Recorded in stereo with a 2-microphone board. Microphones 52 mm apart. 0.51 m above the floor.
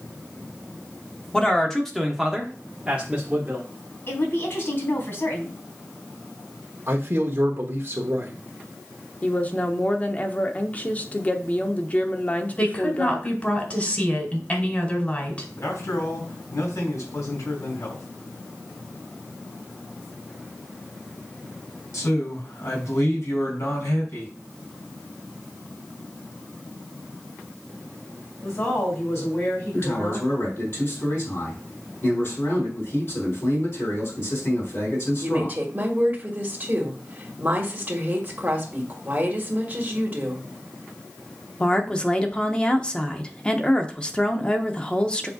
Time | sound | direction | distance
1.3 | a man speaking | 15° left (ahead or behind) | 1.3 m
4.1 | a woman speaking | 50° left (ahead or behind) | 3 m
6.9 | a man speaking | 50° right (ahead or behind) | 1.1 m
9.2 | a woman speaking | 30° left (ahead or behind) | 0.8 m
12.6 | a woman speaking | 30° left (ahead or behind) | 2 m
15.6 | a man speaking | 70° left (ahead or behind) | 4 m
21.9 | a man speaking | 70° left (ahead or behind) | 3 m
28.4 | a woman speaking | 65° left (ahead or behind) | 3 m
29.7 | a man speaking | 60° left (ahead or behind) | 4 m
35.2 | a woman speaking | 35° right (ahead or behind) | 1.9 m
41.6 | a woman speaking | 20° left (ahead or behind) | 0.7 m